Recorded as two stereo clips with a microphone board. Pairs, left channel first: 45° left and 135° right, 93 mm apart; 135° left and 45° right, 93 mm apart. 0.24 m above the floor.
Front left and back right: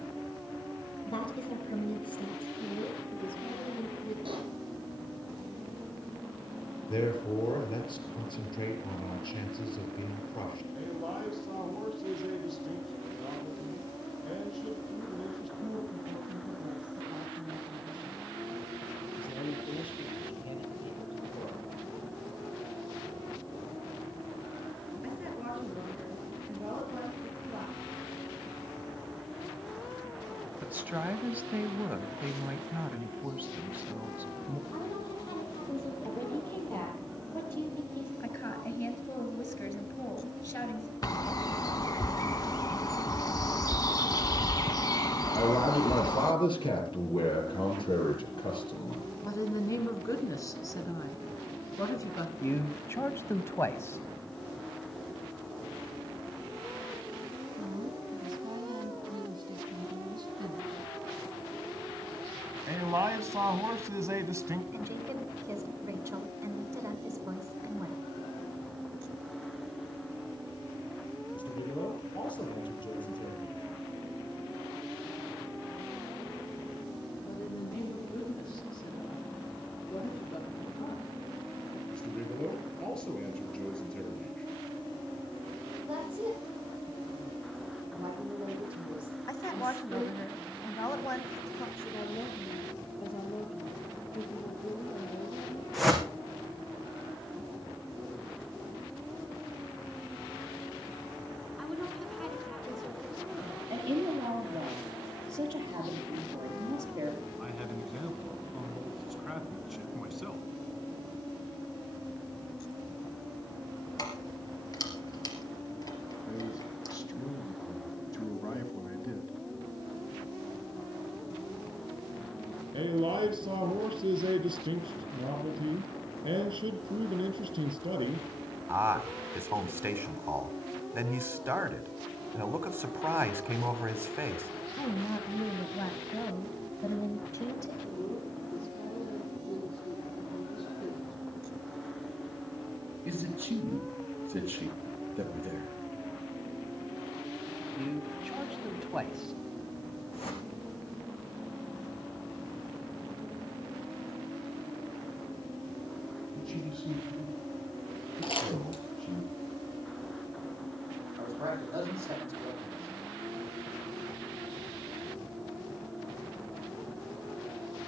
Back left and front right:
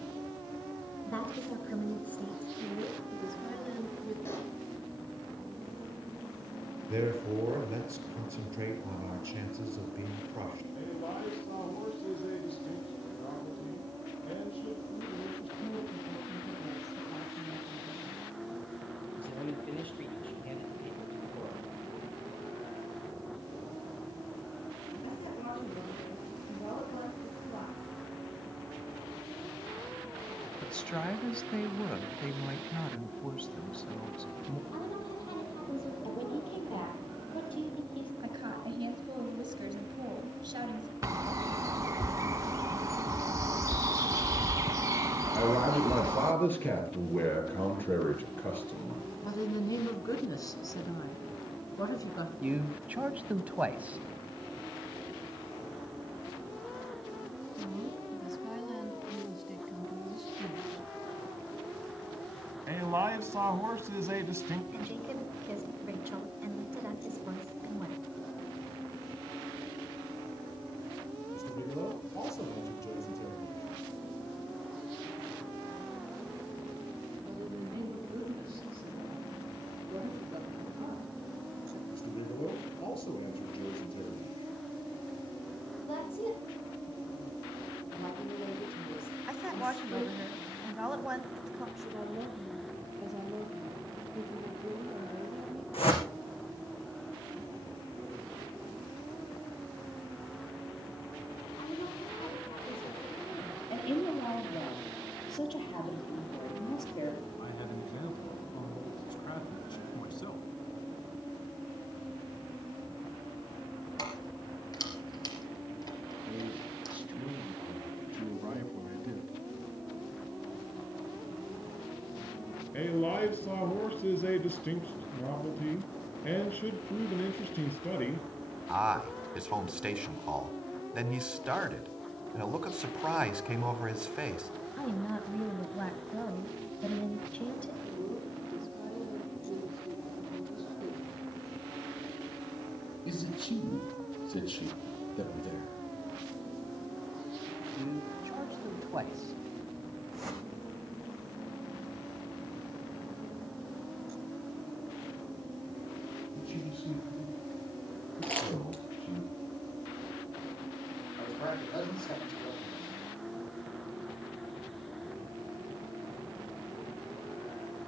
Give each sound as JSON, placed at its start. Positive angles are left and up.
{"t": 1.1, "sound": "a woman speaking", "azimuth_deg": 65, "distance_m": 3.5}
{"t": 2.6, "sound": "a woman speaking", "azimuth_deg": 50, "distance_m": 4.0}
{"t": 4.2, "sound": "a pop", "azimuth_deg": -165, "distance_m": 4.5}
{"t": 6.9, "sound": "a man speaking", "azimuth_deg": 10, "distance_m": 4.5}
{"t": 10.7, "sound": "a man speaking", "azimuth_deg": 135, "distance_m": 7.0}
{"t": 15.6, "sound": "a woman speaking", "azimuth_deg": -170, "distance_m": 5.0}
{"t": 19.2, "sound": "a man speaking", "azimuth_deg": 65, "distance_m": 6.5}
{"t": 25.0, "sound": "a woman speaking", "azimuth_deg": 150, "distance_m": 4.5}
{"t": 30.6, "sound": "a woman speaking", "azimuth_deg": -165, "distance_m": 0.9}
{"t": 34.7, "sound": "a woman speaking", "azimuth_deg": 90, "distance_m": 8.0}
{"t": 36.0, "sound": "a woman speaking", "azimuth_deg": 110, "distance_m": 6.5}
{"t": 38.2, "sound": "a woman speaking", "azimuth_deg": -5, "distance_m": 3.5}
{"t": 41.0, "sound": "a bird", "azimuth_deg": 5, "distance_m": 0.9}
{"t": 45.3, "sound": "a man speaking", "azimuth_deg": 70, "distance_m": 5.5}
{"t": 49.2, "sound": "a woman speaking", "azimuth_deg": 90, "distance_m": 2.5}
{"t": 52.4, "sound": "a man speaking", "azimuth_deg": 15, "distance_m": 1.1}
{"t": 57.6, "sound": "a woman speaking", "azimuth_deg": -135, "distance_m": 1.7}
{"t": 62.7, "sound": "a man speaking", "azimuth_deg": -95, "distance_m": 1.4}
{"t": 64.7, "sound": "a woman speaking", "azimuth_deg": -105, "distance_m": 1.4}
{"t": 71.3, "sound": "a man speaking", "azimuth_deg": 75, "distance_m": 5.0}
{"t": 77.2, "sound": "a woman speaking", "azimuth_deg": 15, "distance_m": 4.0}
{"t": 81.9, "sound": "a man speaking", "azimuth_deg": 125, "distance_m": 5.5}
{"t": 85.8, "sound": "a woman speaking", "azimuth_deg": 145, "distance_m": 9.5}
{"t": 89.3, "sound": "a woman speaking", "azimuth_deg": 35, "distance_m": 1.3}
{"t": 91.8, "sound": "a woman speaking", "azimuth_deg": 45, "distance_m": 7.0}
{"t": 95.7, "sound": "a whoosh", "azimuth_deg": 135, "distance_m": 3.5}
{"t": 101.6, "sound": "a woman speaking", "azimuth_deg": 135, "distance_m": 3.0}
{"t": 103.7, "sound": "a woman speaking", "azimuth_deg": 170, "distance_m": 4.5}
{"t": 107.4, "sound": "a man speaking", "azimuth_deg": 135, "distance_m": 2.0}
{"t": 114.0, "sound": "keys jangling", "azimuth_deg": 90, "distance_m": 3.5}
{"t": 116.3, "sound": "a man speaking", "azimuth_deg": 20, "distance_m": 2.0}
{"t": 122.7, "sound": "a man speaking", "azimuth_deg": -160, "distance_m": 3.5}
{"t": 128.7, "sound": "a man speaking", "azimuth_deg": -110, "distance_m": 1.4}
{"t": 134.8, "sound": "a woman speaking", "azimuth_deg": 65, "distance_m": 1.4}
{"t": 137.8, "sound": "a woman speaking", "azimuth_deg": 55, "distance_m": 9.0}
{"t": 143.1, "sound": "a man speaking", "azimuth_deg": 160, "distance_m": 4.0}
{"t": 147.8, "sound": "a man speaking", "azimuth_deg": -55, "distance_m": 1.1}
{"t": 150.1, "sound": "a whoosh", "azimuth_deg": 45, "distance_m": 6.0}
{"t": 156.3, "sound": "a man speaking", "azimuth_deg": 130, "distance_m": 9.0}
{"t": 158.2, "sound": "crumpling", "azimuth_deg": 60, "distance_m": 5.5}
{"t": 161.2, "sound": "a man speaking", "azimuth_deg": 165, "distance_m": 8.5}